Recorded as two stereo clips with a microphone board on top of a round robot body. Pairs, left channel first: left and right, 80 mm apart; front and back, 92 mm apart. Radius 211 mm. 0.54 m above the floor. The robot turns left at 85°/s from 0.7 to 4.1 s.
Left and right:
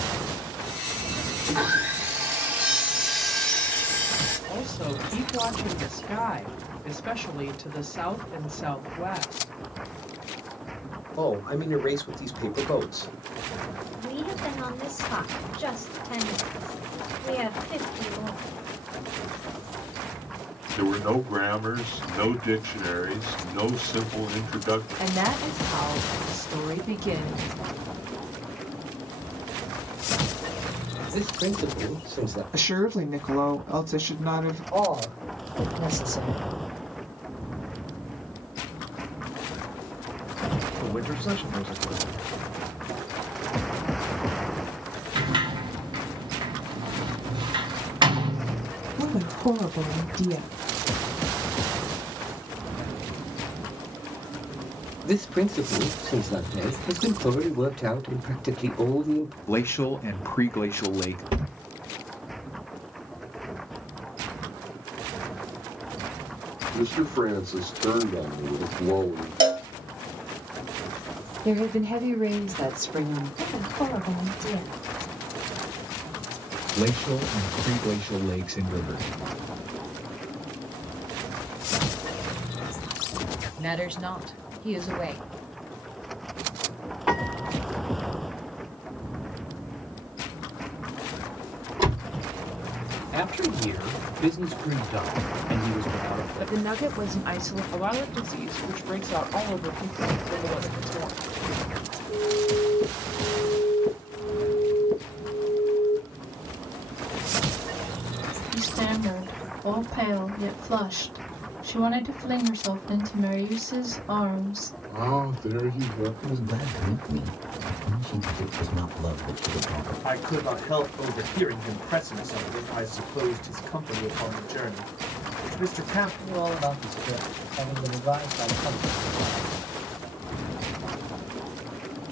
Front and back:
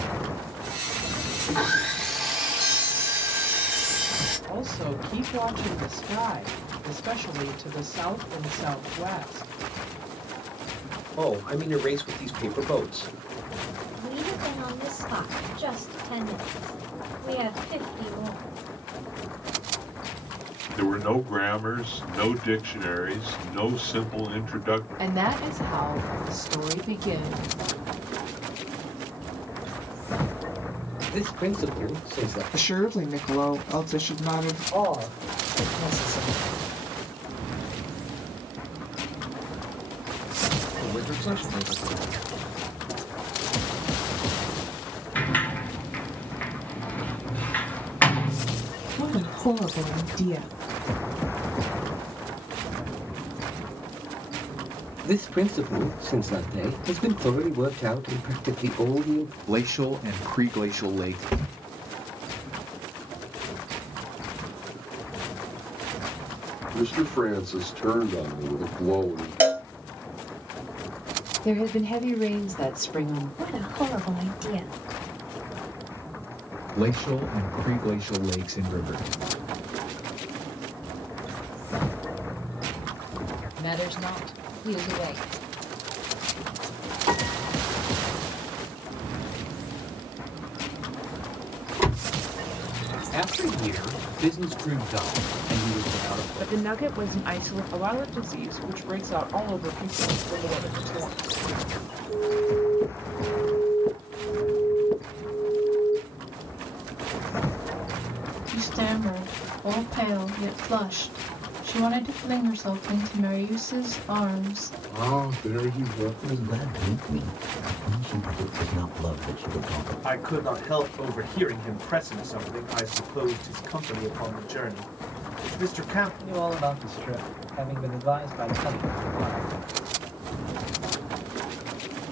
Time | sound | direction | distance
1.5 | sawing | 30° right | 1.1 m
4.5 | a woman speaking | 170° left | 1.1 m
11.2 | a man speaking | 75° left | 1.0 m
14.0 | a woman speaking | 170° left | 1.5 m
20.8 | a man speaking | 65° right | 1.9 m
25.0 | a woman speaking | 135° right | 1.2 m
31.1 | a man speaking | 70° right | 1.4 m
32.5 | a woman speaking | 50° right | 1.4 m
34.7 | a man speaking | 120° right | 2 m
40.8 | a man speaking | 30° left | 0.9 m
45.1 | a sliding door | 70° right | 0.6 m
49.0 | a woman speaking | 40° right | 1.2 m
55.0 | a man speaking | 160° right | 1.3 m
59.5 | a man speaking | 140° left | 0.7 m
61.3 | a thud | 115° right | 1.6 m
66.7 | a man speaking | 85° right | 1.5 m
69.4 | a cowbell | 105° right | 0.7 m
71.5 | a woman speaking | 60° right | 1.6 m
73.4 | a woman speaking | 100° left | 1.0 m
76.8 | a man speaking | 160° right | 1.6 m
83.6 | a woman speaking | 15° right | 0.9 m
87.1 | a piano | 170° right | 1.1 m
91.8 | a door slam | 120° right | 1.9 m
93.1 | a man speaking | 105° right | 1.9 m
96.4 | a woman speaking | 120° right | 0.8 m
97.7 | a woman speaking | 155° left | 0.8 m
102.1 | an alarm | 60° right | 2 m
108.5 | a woman speaking | 125° right | 1.9 m
114.9 | a man speaking | 105° right | 1.7 m
116.2 | a man speaking | 120° right | 1.9 m
120.0 | a man speaking | 60° left | 1.0 m
126.2 | a man speaking | 100° right | 1.9 m